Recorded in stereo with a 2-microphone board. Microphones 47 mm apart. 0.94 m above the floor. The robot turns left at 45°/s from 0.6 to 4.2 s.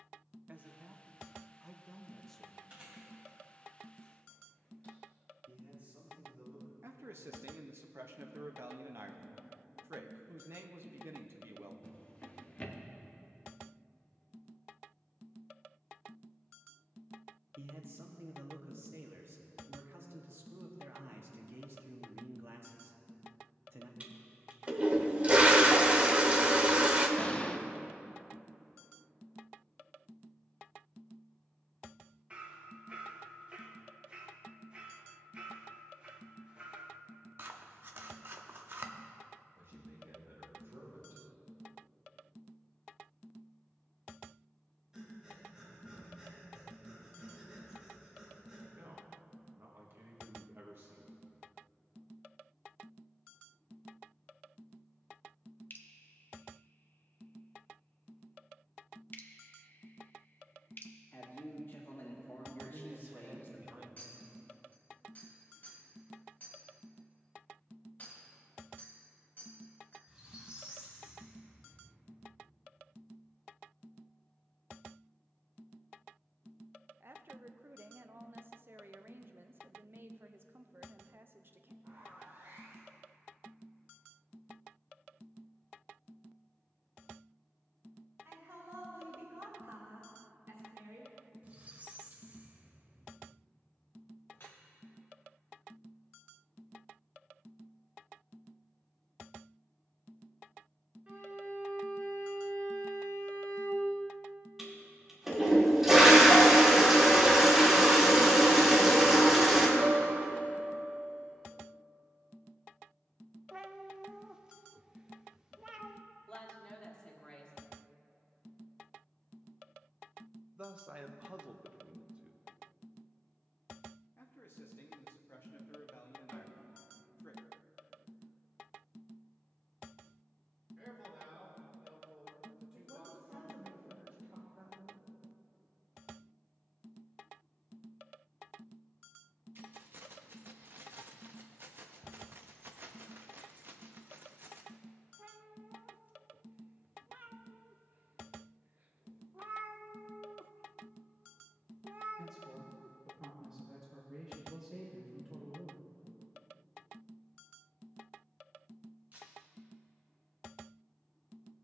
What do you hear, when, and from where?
0.5 s a man speaking: 115° right, 0.8 m; by 2.6 s 155° left, 0.8 m
2.7 s chewing: 35° right (ahead or behind), 3 m; by 5.0 s 35° left (ahead or behind), 3 m
5.5 s a man speaking: 40° right (ahead or behind), 3 m
6.8 s a man speaking: 60° right (ahead or behind), 0.8 m
11.8 s a drawer: 30° left (ahead or behind), 1.0 m
17.6 s a man speaking: 60° right (ahead or behind), 1.2 m
24.0 s a toilet flushing: 30° right (ahead or behind), 0.9 m
27.2 s an explosion: 30° left (ahead or behind), 0.6 m
32.3 s hammering: 30° right (ahead or behind), 1.0 m
37.4 s scissors: 55° right (ahead or behind), 0.6 m
39.5 s a man speaking: 70° right (ahead or behind), 3 m
44.9 s breathing: 10° right (ahead or behind), 3.5 m
48.7 s a man speaking: 55° right (ahead or behind), 1.3 m
55.7 s dripping: 45° left (ahead or behind), 0.6 m
61.1 s a man speaking: 50° left (ahead or behind), 2 m
62.6 s a man speaking: 45° right (ahead or behind), 1.2 m
64.0 s a clink: 35° left (ahead or behind), 3 m
70.1 s a squeak: 20° right (ahead or behind), 2 m
77.0 s a woman speaking: 50° right (ahead or behind), 0.6 m
81.8 s a zipper: 80° right, 3 m
88.2 s a woman speaking: 65° right (ahead or behind), 3.5 m
91.4 s a squeak: 35° right (ahead or behind), 0.8 m
94.3 s dripping: 55° left (ahead or behind), 2.0 m
101.1 s a violin: 25° right (ahead or behind), 3.5 m
104.6 s a toilet flushing: 5° right (ahead or behind), 1.7 m
109.8 s a guitar: 50° right (ahead or behind), 1.5 m
113.5 s a cat meowing: 15° right (ahead or behind), 0.6 m
116.3 s a woman speaking: 20° left (ahead or behind), 1.6 m
120.6 s a man speaking: 25° right (ahead or behind), 0.6 m
124.2 s a man speaking: 55° left (ahead or behind), 1.1 m
126.3 s a snare drum: 45° left (ahead or behind), 1.0 m
130.8 s a man speaking: 10° right (ahead or behind), 2.5 m
132.7 s a woman speaking: 50° right (ahead or behind), 1.5 m
139.6 s keys jangling: 50° right (ahead or behind), 0.7 m
145.2 s a cat meowing: 40° right (ahead or behind), 0.5 m
152.2 s a man speaking: 10° right (ahead or behind), 1.2 m
159.1 s a camera shutter: 35° right (ahead or behind), 3 m